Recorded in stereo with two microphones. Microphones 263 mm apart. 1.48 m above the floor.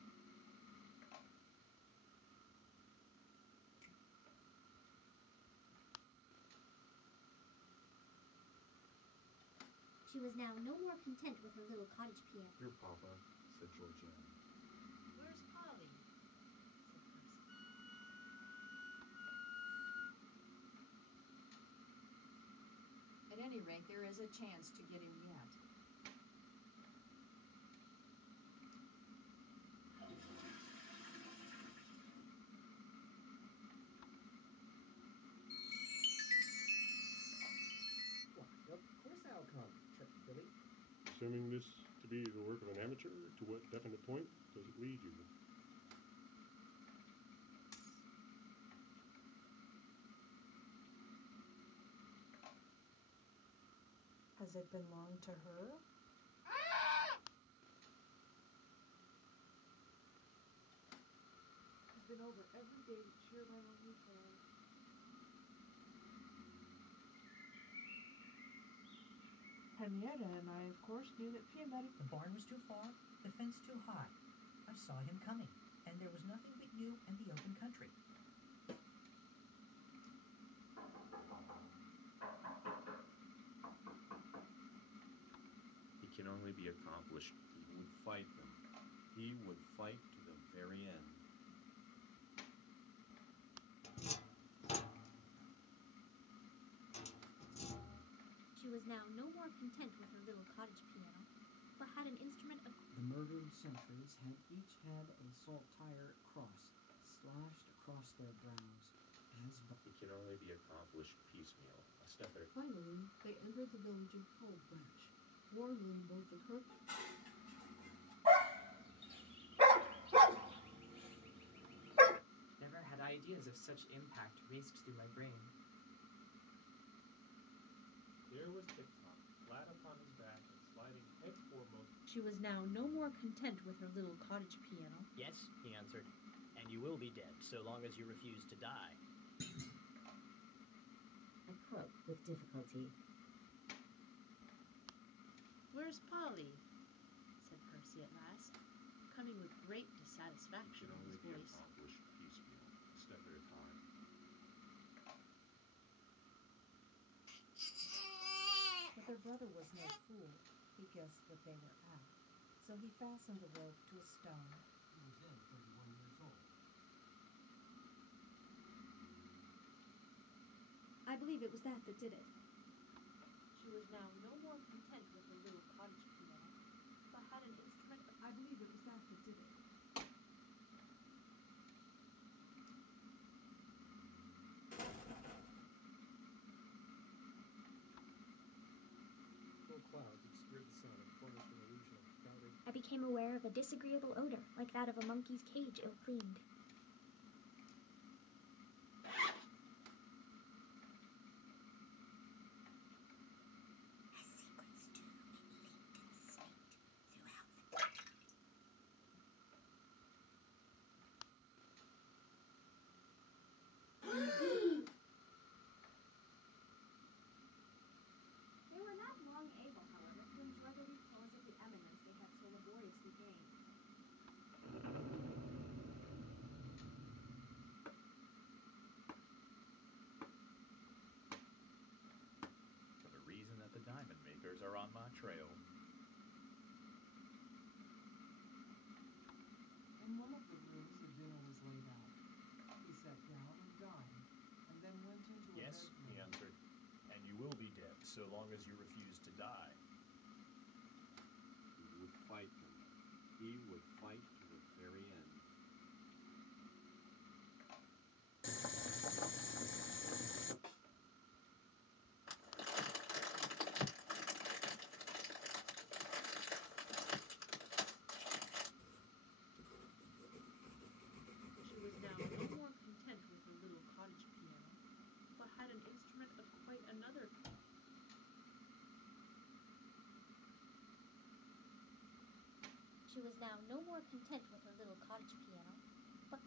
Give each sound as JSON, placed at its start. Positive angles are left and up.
{"t": 3.8, "sound": "a finger snap", "side_deg": 50, "distance_m": 1.9}
{"t": 10.1, "sound": "a woman speaking", "side_deg": 30, "distance_m": 2.5}
{"t": 12.6, "sound": "a man speaking", "side_deg": 40, "distance_m": 1.7}
{"t": 15.2, "sound": "a woman speaking", "side_deg": 65, "distance_m": 1.3}
{"t": 17.5, "sound": "a flute", "side_deg": 60, "distance_m": 1.3}
{"t": 23.3, "sound": "a woman speaking", "side_deg": 70, "distance_m": 1.7}
{"t": 29.9, "sound": "a toilet flushing", "side_deg": 50, "distance_m": 2.0}
{"t": 35.5, "sound": "a chime", "side_deg": -10, "distance_m": 0.8}
{"t": 38.4, "sound": "a man speaking", "side_deg": 45, "distance_m": 1.2}
{"t": 41.1, "sound": "a man speaking", "side_deg": -30, "distance_m": 0.5}
{"t": 47.7, "sound": "a dropped coin", "side_deg": 10, "distance_m": 1.0}
{"t": 54.4, "sound": "a woman speaking", "side_deg": 15, "distance_m": 0.7}
{"t": 56.5, "sound": "a scream", "side_deg": 45, "distance_m": 2.5}
{"t": 61.9, "sound": "a woman speaking", "side_deg": 50, "distance_m": 1.4}
{"t": 67.1, "sound": "a bird", "side_deg": 50, "distance_m": 0.9}
{"t": 69.8, "sound": "a woman speaking", "side_deg": 20, "distance_m": 1.3}
{"t": 72.0, "sound": "a man speaking", "side_deg": 30, "distance_m": 1.3}
{"t": 78.7, "sound": "a snare drum", "side_deg": 20, "distance_m": 1.8}
{"t": 80.8, "sound": "knocking", "side_deg": 75, "distance_m": 1.7}
{"t": 86.0, "sound": "a man speaking", "side_deg": 60, "distance_m": 0.5}
{"t": 87.5, "sound": "a man speaking", "side_deg": 60, "distance_m": 0.9}
{"t": 93.8, "sound": "a cupboard door", "side_deg": 25, "distance_m": 0.5}
{"t": 98.6, "sound": "a woman speaking", "side_deg": 65, "distance_m": 0.6}
{"t": 102.9, "sound": "a man speaking", "side_deg": 70, "distance_m": 0.7}
{"t": 109.8, "sound": "a man speaking", "side_deg": 60, "distance_m": 1.9}
{"t": 112.5, "sound": "a woman speaking", "side_deg": 75, "distance_m": 1.1}
{"t": 116.7, "sound": "dishes clattering", "side_deg": 30, "distance_m": 1.5}
{"t": 118.2, "sound": "a dog barking", "side_deg": -20, "distance_m": 0.9}
{"t": 122.6, "sound": "a man speaking", "side_deg": 60, "distance_m": 1.7}
{"t": 128.3, "sound": "a man speaking", "side_deg": 55, "distance_m": 1.4}
{"t": 132.1, "sound": "a woman speaking", "side_deg": 40, "distance_m": 0.6}
{"t": 135.2, "sound": "a man speaking", "side_deg": 5, "distance_m": 0.5}
{"t": 139.4, "sound": "a clunk", "side_deg": -35, "distance_m": 1.3}
{"t": 141.5, "sound": "a woman speaking", "side_deg": -45, "distance_m": 0.6}
{"t": 145.7, "sound": "a woman speaking", "side_deg": 55, "distance_m": 0.6}
{"t": 150.6, "sound": "a man speaking", "side_deg": 50, "distance_m": 1.0}
{"t": 157.3, "sound": "a baby crying", "side_deg": 25, "distance_m": 2.5}
{"t": 159.0, "sound": "a woman speaking", "side_deg": -30, "distance_m": 0.6}
{"t": 164.9, "sound": "a man speaking", "side_deg": 65, "distance_m": 3.0}
{"t": 171.1, "sound": "a woman speaking", "side_deg": 30, "distance_m": 0.6}
{"t": 173.6, "sound": "a woman speaking", "side_deg": 55, "distance_m": 2.5}
{"t": 178.2, "sound": "a woman speaking", "side_deg": 75, "distance_m": 0.9}
{"t": 180.0, "sound": "a clap", "side_deg": 60, "distance_m": 1.7}
{"t": 184.7, "sound": "an explosion", "side_deg": 30, "distance_m": 1.0}
{"t": 189.7, "sound": "a man speaking", "side_deg": 40, "distance_m": 1.1}
{"t": 192.7, "sound": "a woman speaking", "side_deg": 65, "distance_m": 0.6}
{"t": 199.0, "sound": "a zipper", "side_deg": 45, "distance_m": 1.5}
{"t": 204.1, "sound": "whispering", "side_deg": 65, "distance_m": 0.7}
{"t": 207.7, "sound": "a splash", "side_deg": 35, "distance_m": 1.8}
{"t": 214.0, "sound": "breathing", "side_deg": 30, "distance_m": 2.0}
{"t": 218.7, "sound": "a woman speaking", "side_deg": 80, "distance_m": 1.8}
{"t": 224.6, "sound": "an explosion", "side_deg": -75, "distance_m": 0.5}
{"t": 227.8, "sound": "chopping", "side_deg": 5, "distance_m": 1.2}
{"t": 233.0, "sound": "a man speaking", "side_deg": -5, "distance_m": 0.6}
{"t": 240.0, "sound": "a woman speaking", "side_deg": 70, "distance_m": 2.5}
{"t": 245.6, "sound": "a man speaking", "side_deg": 10, "distance_m": 0.9}
{"t": 251.8, "sound": "a man speaking", "side_deg": 35, "distance_m": 2.0}
{"t": 258.4, "sound": "boiling", "side_deg": 50, "distance_m": 0.6}
{"t": 260.6, "sound": "a snare drum", "side_deg": 30, "distance_m": 2.5}
{"t": 262.3, "sound": "crumpling", "side_deg": 55, "distance_m": 2.5}
{"t": 268.8, "sound": "writing", "side_deg": 30, "distance_m": 2.5}
{"t": 271.6, "sound": "a woman speaking", "side_deg": 50, "distance_m": 0.8}
{"t": 277.4, "sound": "a cupboard door", "side_deg": -10, "distance_m": 0.8}
{"t": 283.1, "sound": "a woman speaking", "side_deg": -15, "distance_m": 0.7}